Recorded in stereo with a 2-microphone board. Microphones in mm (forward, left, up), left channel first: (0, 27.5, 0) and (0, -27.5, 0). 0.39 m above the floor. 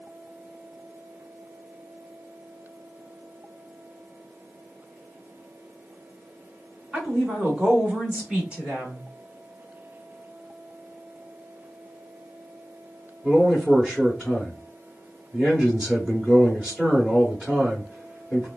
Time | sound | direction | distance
6.9 | a woman speaking | 15° right (ahead or behind) | 1.6 m
13.2 | a man speaking | 10° right (ahead or behind) | 0.9 m